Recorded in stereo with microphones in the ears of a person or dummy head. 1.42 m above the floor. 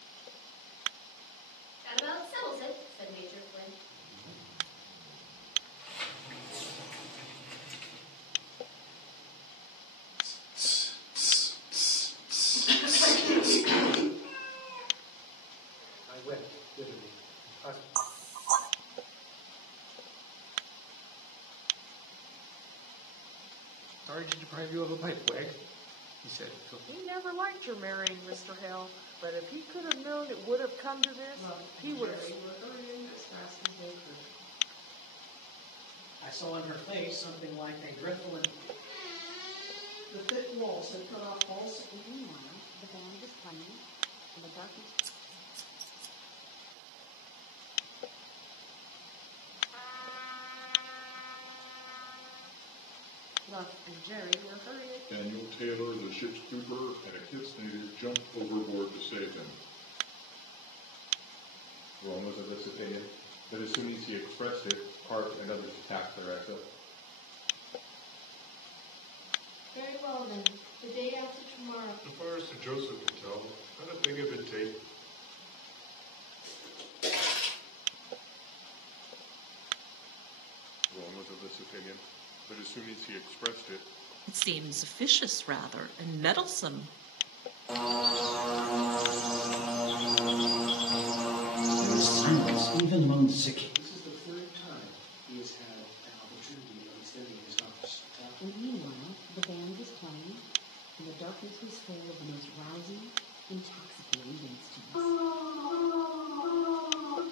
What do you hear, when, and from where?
1.8 s a woman speaking: 45° left (ahead or behind), 5.5 m
3.9 s a zipper: 50° right (ahead or behind), 1.2 m
5.6 s a sliding door: 5° left (ahead or behind), 1.7 m
10.2 s a hiss: 50° left (ahead or behind), 2 m
12.6 s throat clearing: 65° left (ahead or behind), 3.5 m
14.1 s a cat meowing: 50° left (ahead or behind), 4 m
16.1 s a man speaking: 15° left (ahead or behind), 3.5 m
17.9 s knocking: 60° right (ahead or behind), 0.6 m
24.1 s a man speaking: 15° right (ahead or behind), 1.2 m
26.9 s a woman speaking: 20° right (ahead or behind), 0.6 m
31.4 s a woman speaking: 70° left (ahead or behind), 3 m
36.2 s a man speaking: 30° left (ahead or behind), 4 m
38.6 s a squeak: 55° left (ahead or behind), 6 m
40.1 s a woman speaking: 75° left (ahead or behind), 3 m
41.9 s a woman speaking: 20° left (ahead or behind), 0.8 m
45.0 s scissors: 10° right (ahead or behind), 0.8 m
49.7 s a trumpet: 10° left (ahead or behind), 1.3 m
53.5 s a woman speaking: 15° right (ahead or behind), 1.4 m
55.1 s a man speaking: 45° left (ahead or behind), 3 m
62.0 s a man speaking: 30° left (ahead or behind), 1.0 m
69.8 s a woman speaking: 40° left (ahead or behind), 2.5 m
72.0 s a man speaking: 5° right (ahead or behind), 4 m
76.4 s a pop: 80° left, 5 m
80.9 s a man speaking: 10° left (ahead or behind), 0.8 m
84.3 s a woman speaking: 60° right (ahead or behind), 0.5 m
87.7 s a bird: centre (ahead or behind), 0.9 m
91.8 s a man speaking: 40° left (ahead or behind), 1.5 m
93.8 s a man speaking: 45° left (ahead or behind), 3.5 m
98.4 s a woman speaking: 35° left (ahead or behind), 1.0 m
104.9 s an alarm: 50° left (ahead or behind), 1.0 m